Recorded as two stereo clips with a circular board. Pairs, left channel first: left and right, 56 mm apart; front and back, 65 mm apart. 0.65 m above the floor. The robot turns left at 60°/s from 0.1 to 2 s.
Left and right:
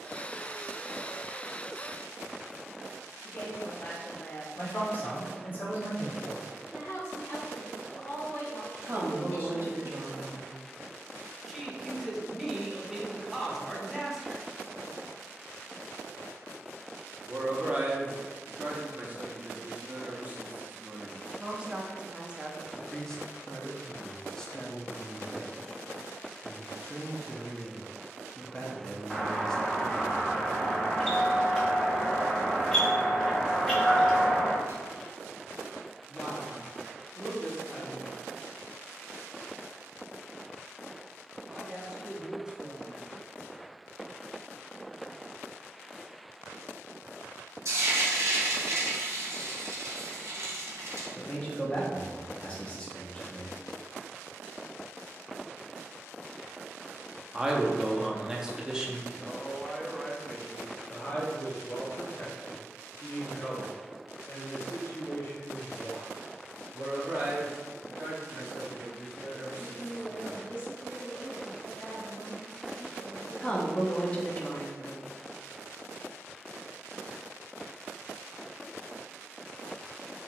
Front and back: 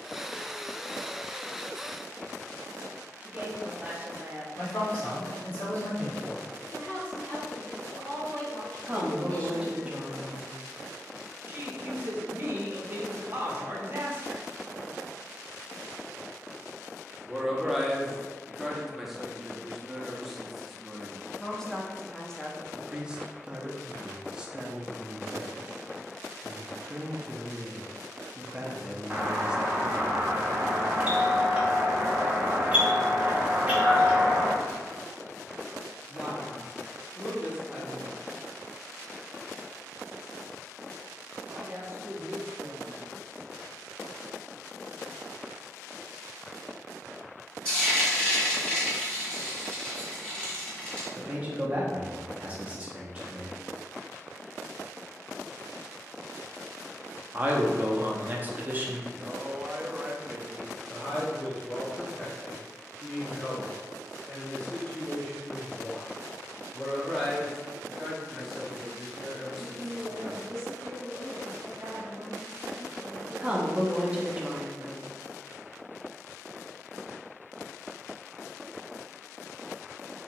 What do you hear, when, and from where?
3.2 s a woman speaking: 130° left, 0.8 m
4.5 s a man speaking: 50° left, 2.0 m
6.7 s a woman speaking: 60° left, 1.4 m
8.8 s a woman speaking: 115° right, 1.0 m
11.5 s a man speaking: 175° right, 0.9 m
17.3 s a man speaking: 100° right, 0.7 m
21.4 s a woman speaking: 65° right, 0.5 m
22.7 s a man speaking: 140° left, 0.5 m
29.1 s a doorbell: 150° left, 1.0 m
34.7 s a whoosh: 60° right, 1.3 m
36.1 s a woman speaking: 145° left, 1.0 m
41.5 s a woman speaking: 155° right, 0.8 m
47.6 s frying: 65° right, 1.9 m
51.1 s a man speaking: 135° left, 0.7 m
57.3 s a man speaking: 155° right, 0.6 m
59.1 s a man speaking: 165° left, 0.5 m
60.9 s a man speaking: 70° left, 0.8 m
66.7 s a man speaking: 85° right, 1.3 m
69.5 s a woman speaking: 155° left, 1.5 m
73.4 s a woman speaking: 130° left, 0.7 m